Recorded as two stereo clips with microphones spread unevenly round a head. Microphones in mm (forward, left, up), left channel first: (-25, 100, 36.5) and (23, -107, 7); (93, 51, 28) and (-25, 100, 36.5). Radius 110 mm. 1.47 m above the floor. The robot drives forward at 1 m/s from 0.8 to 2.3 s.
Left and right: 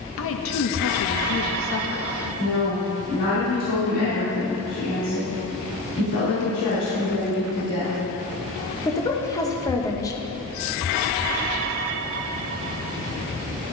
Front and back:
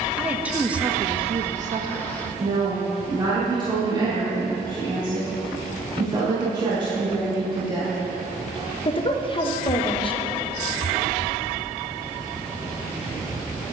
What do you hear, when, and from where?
0.2 s a woman speaking: 75° left, 0.7 m; by 2.1 s 150° left, 1.3 m
2.4 s a woman speaking: 105° left, 3 m
8.8 s a woman speaking: 30° left, 1.0 m